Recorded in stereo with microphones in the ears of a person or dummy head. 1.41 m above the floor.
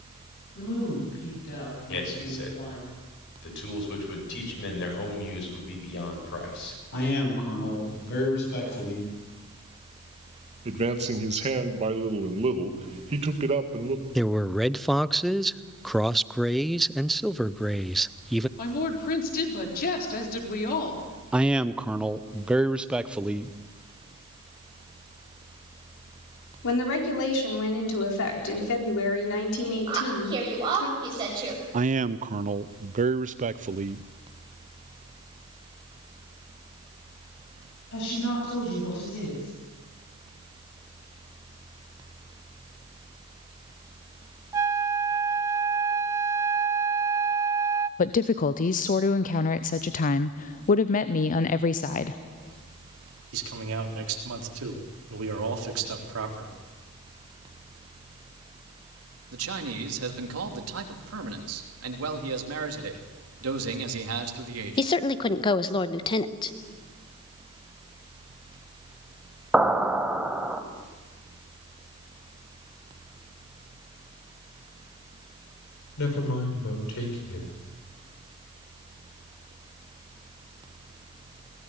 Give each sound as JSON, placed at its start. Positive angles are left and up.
{"t": 0.6, "sound": "a woman speaking", "side_deg": 55, "distance_m": 9.0}
{"t": 1.9, "sound": "a man speaking", "side_deg": 70, "distance_m": 7.5}
{"t": 6.9, "sound": "a man speaking", "side_deg": 65, "distance_m": 9.0}
{"t": 10.7, "sound": "a man speaking", "side_deg": -35, "distance_m": 1.8}
{"t": 14.2, "sound": "a man speaking", "side_deg": 0, "distance_m": 0.5}
{"t": 18.6, "sound": "a woman speaking", "side_deg": 50, "distance_m": 4.0}
{"t": 21.3, "sound": "a man speaking", "side_deg": -10, "distance_m": 0.6}
{"t": 26.6, "sound": "a woman speaking", "side_deg": 75, "distance_m": 4.5}
{"t": 29.9, "sound": "a woman speaking", "side_deg": -25, "distance_m": 6.0}
{"t": 31.7, "sound": "a man speaking", "side_deg": -40, "distance_m": 0.8}
{"t": 37.9, "sound": "a woman speaking", "side_deg": 70, "distance_m": 6.5}
{"t": 44.5, "sound": "a flute", "side_deg": -20, "distance_m": 0.5}
{"t": 48.0, "sound": "a woman speaking", "side_deg": 40, "distance_m": 0.6}
{"t": 53.3, "sound": "a man speaking", "side_deg": -85, "distance_m": 4.0}
{"t": 59.3, "sound": "a man speaking", "side_deg": -85, "distance_m": 3.0}
{"t": 64.8, "sound": "a woman speaking", "side_deg": 30, "distance_m": 1.1}
{"t": 69.5, "sound": "an explosion", "side_deg": 0, "distance_m": 1.4}
{"t": 76.0, "sound": "a man speaking", "side_deg": 65, "distance_m": 5.5}